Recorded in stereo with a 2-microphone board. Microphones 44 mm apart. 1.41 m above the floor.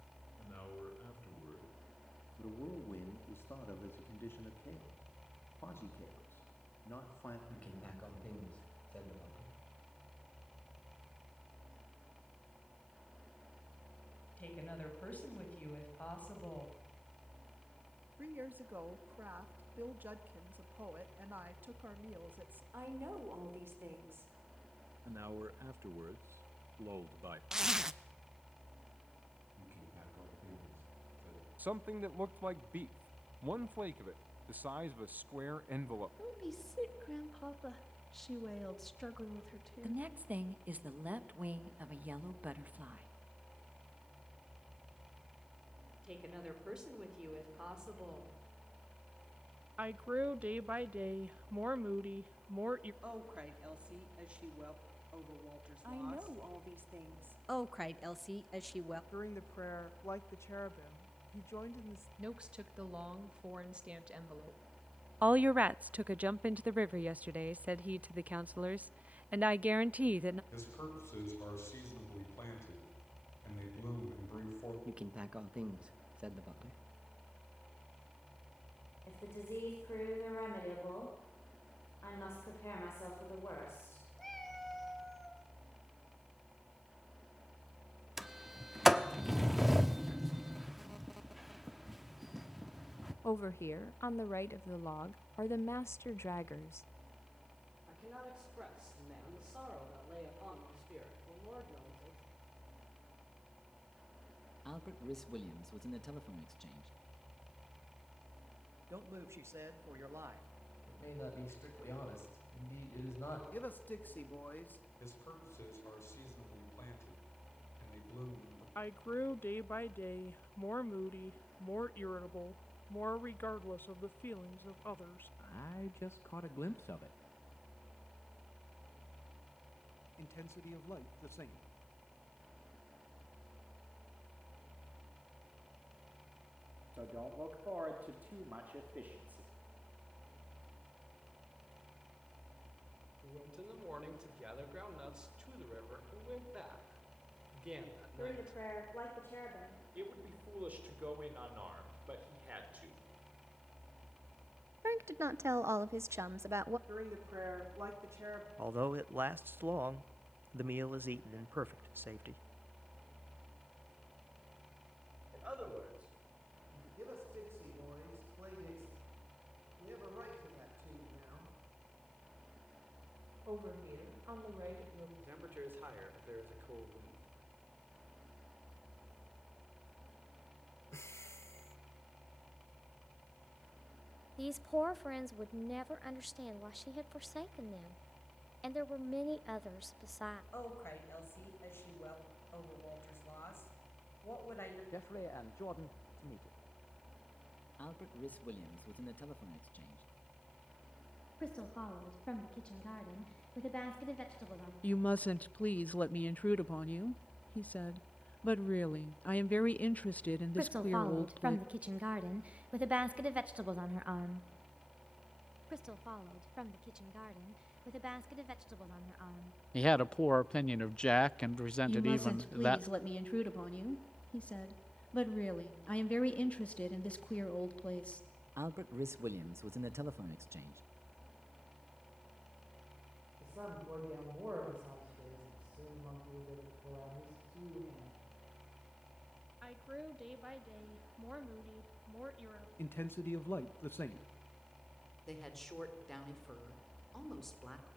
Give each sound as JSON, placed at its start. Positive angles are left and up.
{"t": 0.4, "sound": "a man speaking", "side_deg": 35, "distance_m": 8.0}
{"t": 2.4, "sound": "a man speaking", "side_deg": 60, "distance_m": 3.0}
{"t": 7.5, "sound": "a man speaking", "side_deg": 30, "distance_m": 8.0}
{"t": 14.4, "sound": "a woman speaking", "side_deg": 35, "distance_m": 7.5}
{"t": 18.2, "sound": "a woman speaking", "side_deg": -45, "distance_m": 2.5}
{"t": 22.7, "sound": "a woman speaking", "side_deg": -55, "distance_m": 5.5}
{"t": 25.1, "sound": "a man speaking", "side_deg": -75, "distance_m": 1.0}
{"t": 27.5, "sound": "a zipper", "side_deg": -15, "distance_m": 0.8}
{"t": 29.6, "sound": "a man speaking", "side_deg": -50, "distance_m": 10.0}
{"t": 31.6, "sound": "a man speaking", "side_deg": -40, "distance_m": 0.8}
{"t": 36.2, "sound": "a woman speaking", "side_deg": 5, "distance_m": 2.5}
{"t": 39.8, "sound": "a woman speaking", "side_deg": -35, "distance_m": 1.9}
{"t": 46.0, "sound": "a woman speaking", "side_deg": -15, "distance_m": 6.0}
{"t": 49.8, "sound": "a woman speaking", "side_deg": -35, "distance_m": 0.9}
{"t": 53.0, "sound": "a woman speaking", "side_deg": -25, "distance_m": 4.0}
{"t": 55.8, "sound": "a woman speaking", "side_deg": -50, "distance_m": 3.0}
{"t": 57.5, "sound": "a woman speaking", "side_deg": 0, "distance_m": 1.2}
{"t": 59.1, "sound": "a woman speaking", "side_deg": 80, "distance_m": 1.5}
{"t": 62.2, "sound": "a woman speaking", "side_deg": -20, "distance_m": 2.5}
{"t": 65.2, "sound": "a woman speaking", "side_deg": -35, "distance_m": 0.5}
{"t": 70.5, "sound": "a man speaking", "side_deg": 80, "distance_m": 9.5}
{"t": 74.8, "sound": "a man speaking", "side_deg": -25, "distance_m": 1.8}
{"t": 79.1, "sound": "a woman speaking", "side_deg": 70, "distance_m": 6.0}
{"t": 84.2, "sound": "a cat meowing", "side_deg": 5, "distance_m": 3.0}
{"t": 88.2, "sound": "a sliding door", "side_deg": -5, "distance_m": 1.1}
{"t": 93.2, "sound": "a woman speaking", "side_deg": 75, "distance_m": 0.6}
{"t": 97.9, "sound": "a man speaking", "side_deg": -15, "distance_m": 6.0}
{"t": 104.7, "sound": "a man speaking", "side_deg": 10, "distance_m": 2.0}
{"t": 108.9, "sound": "a man speaking", "side_deg": -80, "distance_m": 2.5}
{"t": 110.9, "sound": "a man speaking", "side_deg": 70, "distance_m": 8.5}
{"t": 113.5, "sound": "a man speaking", "side_deg": 45, "distance_m": 3.0}
{"t": 115.0, "sound": "a man speaking", "side_deg": 85, "distance_m": 8.0}
{"t": 118.8, "sound": "a woman speaking", "side_deg": 50, "distance_m": 0.7}
{"t": 125.4, "sound": "a man speaking", "side_deg": 70, "distance_m": 1.1}
{"t": 130.2, "sound": "a man speaking", "side_deg": 75, "distance_m": 1.5}
{"t": 136.9, "sound": "a man speaking", "side_deg": -40, "distance_m": 3.5}
{"t": 143.2, "sound": "a man speaking", "side_deg": -20, "distance_m": 6.5}
{"t": 148.2, "sound": "a woman speaking", "side_deg": 55, "distance_m": 5.0}
{"t": 149.9, "sound": "a man speaking", "side_deg": -35, "distance_m": 6.5}
{"t": 154.8, "sound": "a woman speaking", "side_deg": -80, "distance_m": 1.0}
{"t": 156.9, "sound": "a woman speaking", "side_deg": -80, "distance_m": 5.0}
{"t": 158.6, "sound": "a man speaking", "side_deg": -50, "distance_m": 0.8}
{"t": 165.3, "sound": "a man speaking", "side_deg": -25, "distance_m": 7.0}
{"t": 167.0, "sound": "a man speaking", "side_deg": -60, "distance_m": 6.5}
{"t": 173.4, "sound": "a woman speaking", "side_deg": -75, "distance_m": 7.0}
{"t": 175.2, "sound": "a man speaking", "side_deg": -50, "distance_m": 5.5}
{"t": 180.9, "sound": "breathing", "side_deg": 85, "distance_m": 1.5}
{"t": 184.4, "sound": "a woman speaking", "side_deg": 0, "distance_m": 0.9}
{"t": 190.5, "sound": "a woman speaking", "side_deg": 60, "distance_m": 7.0}
{"t": 194.9, "sound": "a man speaking", "side_deg": 85, "distance_m": 1.1}
{"t": 197.8, "sound": "a man speaking", "side_deg": 35, "distance_m": 1.7}
{"t": 201.4, "sound": "a woman speaking", "side_deg": 25, "distance_m": 3.5}
{"t": 204.8, "sound": "a woman speaking", "side_deg": 35, "distance_m": 0.7}
{"t": 210.6, "sound": "a woman speaking", "side_deg": -30, "distance_m": 1.8}
{"t": 215.7, "sound": "a woman speaking", "side_deg": -15, "distance_m": 1.1}
{"t": 219.7, "sound": "a man speaking", "side_deg": 20, "distance_m": 0.5}
{"t": 221.9, "sound": "a woman speaking", "side_deg": 30, "distance_m": 2.5}
{"t": 228.6, "sound": "a man speaking", "side_deg": -70, "distance_m": 1.2}
{"t": 233.4, "sound": "a woman speaking", "side_deg": -25, "distance_m": 6.0}
{"t": 239.6, "sound": "a woman speaking", "side_deg": -10, "distance_m": 3.0}
{"t": 242.8, "sound": "a man speaking", "side_deg": 55, "distance_m": 1.3}
{"t": 245.3, "sound": "a woman speaking", "side_deg": 5, "distance_m": 4.5}